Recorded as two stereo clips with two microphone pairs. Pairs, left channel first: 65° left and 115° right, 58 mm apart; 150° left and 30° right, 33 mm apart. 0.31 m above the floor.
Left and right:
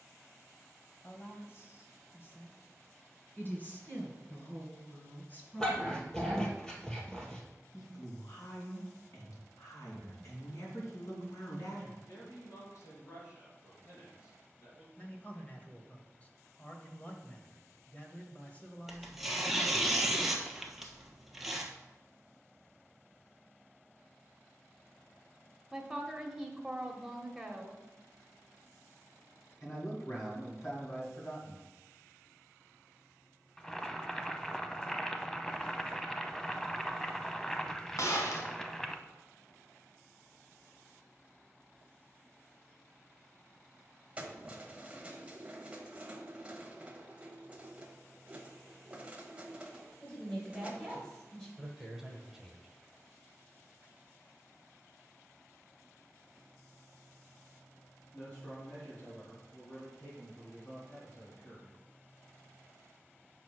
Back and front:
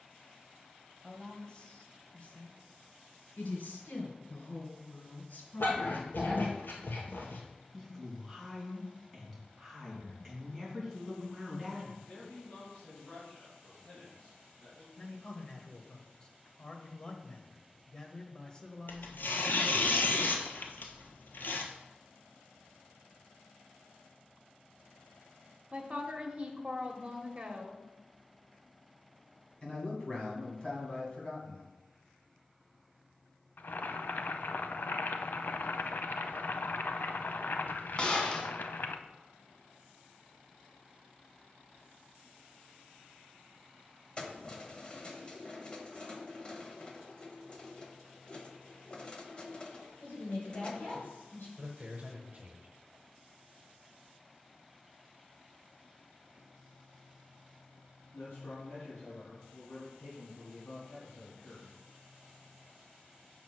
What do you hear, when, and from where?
1.0 s a woman speaking: 75° left, 1.5 m; by 2.6 s 115° left, 2.5 m
3.4 s a woman speaking: 120° left, 2.5 m
5.6 s a dog barking: 145° left, 1.7 m
7.7 s a woman speaking: 65° left, 3 m
12.0 s a man speaking: 90° left, 4 m
15.0 s a man speaking: 105° left, 1.2 m
18.9 s tearing paper: 160° left, 1.1 m
25.7 s a woman speaking: 25° right, 1.1 m
29.6 s a man speaking: 90° left, 2.5 m
33.6 s boiling: 145° left, 0.5 m
38.0 s a gunshot: 90° left, 1.4 m
44.2 s keys jangling: 170° right, 1.1 m
50.0 s a woman speaking: 140° left, 3.5 m
51.6 s a man speaking: 30° right, 1.2 m
58.1 s a man speaking: 130° left, 3.5 m